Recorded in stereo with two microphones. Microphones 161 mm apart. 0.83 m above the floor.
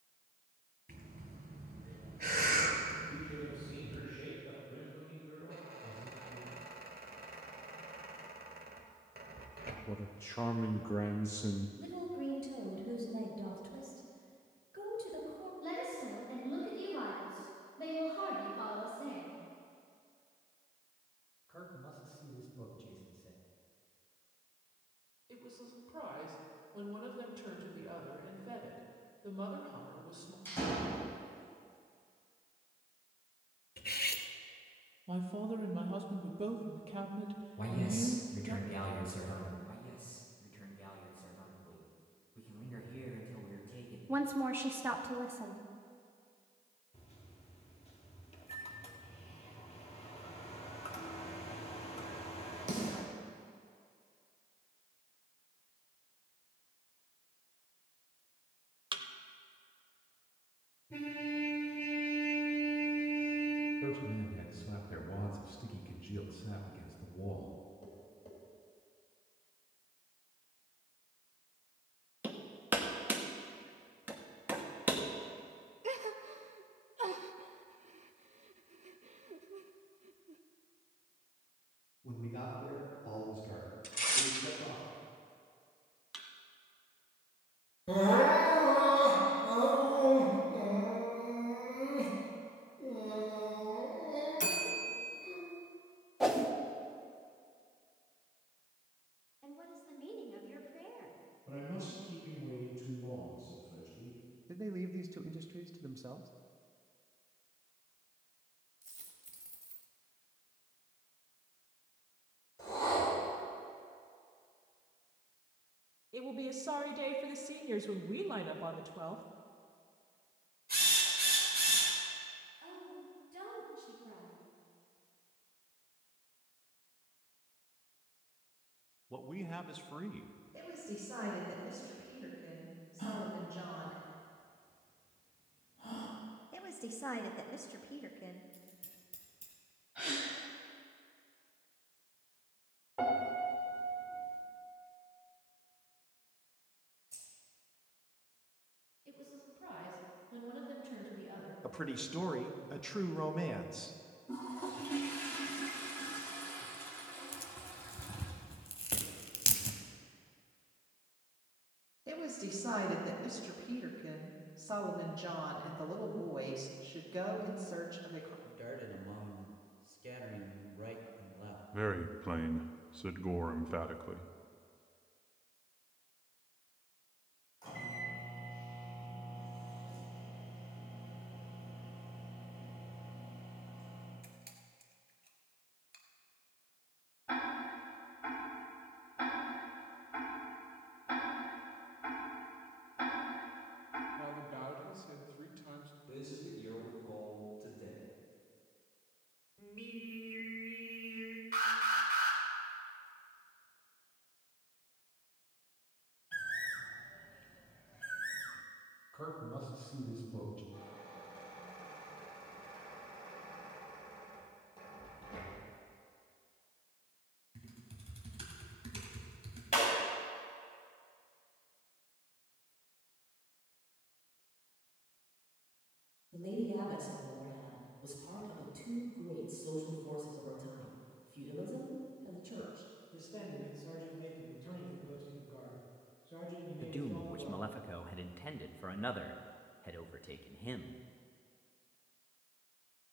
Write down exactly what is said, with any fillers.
You should have seen her shake that grim-looking girl, wasn't it, Luna? What a charming grandson. Little green toad whose leg doth twist. Go to the court. Let us go and look at the arrivals. They will hardly follow us there. Kirk must see this book, Jason said. It was a surprise when one of them turned to the other and fed it. The mother hummer was small. My father and my husband were both in the cabinet. Why, yes, return Galliard, Sir Humbug. Why, yes, return Galliard, Sir Humbug. We can linger here until we are taken. Once more she stopped to listen. First men had slapped their wads of sticky congealed sap against the wall. When we got there, all was dark. So we stepped off. But I mustn't keep him waiting too long, said Fledgley. Did they leave these two industries to themselves? It will be a sorry day for the seniors when we line up on the twelfth. Oh, don't, she cried. What we have is free. It was decided that Mister Peterkin, Sullivan John... It was decided that Mister Peterkin... It was a surprise when one of them turned to the other. A pretty story, a true romance. It was decided that Mister Peterkin, Sullivan John, and the little boys should go in search of a... darted among them, scattering right and left. Very plain, said Gore emphatically. This is the Earl call today. Me. Kirk must see this boat. The Lady Abbess, on the other hand, was part of the two great social forces of her time, feudalism and the church. This then meant Sergeant Bacon returning from posting of guard. Sergeant the doom which Malefico had intended for another had overtaken him.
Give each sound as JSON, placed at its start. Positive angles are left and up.
{"t": 0.9, "sound": "breathing", "side_deg": -70, "distance_m": 1.7}
{"t": 3.1, "sound": "a man speaking", "side_deg": 45, "distance_m": 4.0}
{"t": 5.5, "sound": "a squeak", "side_deg": -75, "distance_m": 1.1}
{"t": 9.9, "sound": "a man speaking", "side_deg": 15, "distance_m": 0.7}
{"t": 11.8, "sound": "a woman speaking", "side_deg": -70, "distance_m": 3.0}
{"t": 15.6, "sound": "a woman speaking", "side_deg": 25, "distance_m": 2.5}
{"t": 21.5, "sound": "a man speaking", "side_deg": 5, "distance_m": 4.5}
{"t": 25.3, "sound": "a woman speaking", "side_deg": -30, "distance_m": 2.5}
{"t": 30.4, "sound": "a door slam", "side_deg": 15, "distance_m": 4.5}
{"t": 33.8, "sound": "cutlery clinking", "side_deg": 80, "distance_m": 0.7}
{"t": 35.1, "sound": "a woman speaking", "side_deg": -40, "distance_m": 1.2}
{"t": 37.6, "sound": "a man speaking", "side_deg": 65, "distance_m": 2.5}
{"t": 39.6, "sound": "a man speaking", "side_deg": 10, "distance_m": 4.0}
{"t": 44.1, "sound": "a woman speaking", "side_deg": -15, "distance_m": 1.1}
{"t": 46.9, "sound": "a microwave", "side_deg": 40, "distance_m": 1.2}
{"t": 52.7, "sound": "a snare drum", "side_deg": -50, "distance_m": 3.0}
{"t": 58.9, "sound": "a thud", "side_deg": -30, "distance_m": 0.7}
{"t": 60.9, "sound": "a trumpet", "side_deg": 15, "distance_m": 3.0}
{"t": 63.8, "sound": "a man speaking", "side_deg": 65, "distance_m": 2.0}
{"t": 67.8, "sound": "tapping", "side_deg": 45, "distance_m": 3.0}
{"t": 72.2, "sound": "hammering", "side_deg": -10, "distance_m": 1.1}
{"t": 75.8, "sound": "a gasp", "side_deg": -45, "distance_m": 0.5}
{"t": 82.0, "sound": "a man speaking", "side_deg": 60, "distance_m": 2.0}
{"t": 83.8, "sound": "tearing paper", "side_deg": 60, "distance_m": 1.8}
{"t": 86.1, "sound": "a thud", "side_deg": 0, "distance_m": 1.3}
{"t": 87.9, "sound": "crying", "side_deg": 35, "distance_m": 4.0}
{"t": 94.4, "sound": "a bell", "side_deg": 55, "distance_m": 1.7}
{"t": 96.2, "sound": "a whoosh", "side_deg": 0, "distance_m": 1.0}
{"t": 99.4, "sound": "a woman speaking", "side_deg": 5, "distance_m": 2.5}
{"t": 101.5, "sound": "a man speaking", "side_deg": -20, "distance_m": 5.0}
{"t": 104.5, "sound": "a man speaking", "side_deg": -20, "distance_m": 0.6}
{"t": 108.8, "sound": "a dropped coin", "side_deg": -75, "distance_m": 1.8}
{"t": 112.6, "sound": "a whoosh", "side_deg": 20, "distance_m": 4.0}
{"t": 116.1, "sound": "a woman speaking", "side_deg": -20, "distance_m": 0.9}
{"t": 120.7, "sound": "a drill", "side_deg": -75, "distance_m": 5.5}
{"t": 122.6, "sound": "a woman speaking", "side_deg": -65, "distance_m": 5.0}
{"t": 129.1, "sound": "a man speaking", "side_deg": 5, "distance_m": 0.7}
{"t": 130.5, "sound": "a woman speaking", "side_deg": -20, "distance_m": 3.0}
{"t": 133.0, "sound": "a gasp", "side_deg": 40, "distance_m": 3.0}
{"t": 136.5, "sound": "a woman speaking", "side_deg": 15, "distance_m": 1.1}
{"t": 138.5, "sound": "scissors", "side_deg": -50, "distance_m": 2.5}
{"t": 139.9, "sound": "a gasp", "side_deg": -10, "distance_m": 5.5}
{"t": 143.0, "sound": "a piano", "side_deg": -10, "distance_m": 3.0}
{"t": 147.1, "sound": "keys jangling", "side_deg": -20, "distance_m": 3.0}
{"t": 149.1, "sound": "a woman speaking", "side_deg": -50, "distance_m": 5.5}
{"t": 151.6, "sound": "a man speaking", "side_deg": 5, "distance_m": 0.9}
{"t": 154.3, "sound": "a toilet flushing", "side_deg": 15, "distance_m": 1.6}
{"t": 157.3, "sound": "tearing paper", "side_deg": 35, "distance_m": 0.9}
{"t": 162.1, "sound": "a woman speaking", "side_deg": -25, "distance_m": 1.9}
{"t": 168.4, "sound": "a man speaking", "side_deg": -65, "distance_m": 2.0}
{"t": 171.7, "sound": "a man speaking", "side_deg": -5, "distance_m": 0.6}
{"t": 177.6, "sound": "a microwave", "side_deg": 25, "distance_m": 5.5}
{"t": 184.2, "sound": "a camera shutter", "side_deg": -75, "distance_m": 1.2}
{"t": 187.3, "sound": "ticking", "side_deg": 10, "distance_m": 4.0}
{"t": 194.2, "sound": "a woman speaking", "side_deg": -55, "distance_m": 1.7}
{"t": 196.1, "sound": "a man speaking", "side_deg": 45, "distance_m": 2.5}
{"t": 199.6, "sound": "singing", "side_deg": 20, "distance_m": 2.5}
{"t": 201.5, "sound": "an alarm", "side_deg": -80, "distance_m": 3.0}
{"t": 206.3, "sound": "a bird", "side_deg": 10, "distance_m": 0.9}
{"t": 209.1, "sound": "a man speaking", "side_deg": 5, "distance_m": 4.5}
{"t": 210.7, "sound": "a squeak", "side_deg": 30, "distance_m": 4.5}
{"t": 217.6, "sound": "typing on a keyboard", "side_deg": -40, "distance_m": 2.0}
{"t": 219.7, "sound": "breaking glass", "side_deg": 45, "distance_m": 3.5}
{"t": 226.3, "sound": "a woman speaking", "side_deg": -70, "distance_m": 4.5}
{"t": 233.1, "sound": "a man speaking", "side_deg": 25, "distance_m": 4.0}
{"t": 236.8, "sound": "a man speaking", "side_deg": 15, "distance_m": 0.7}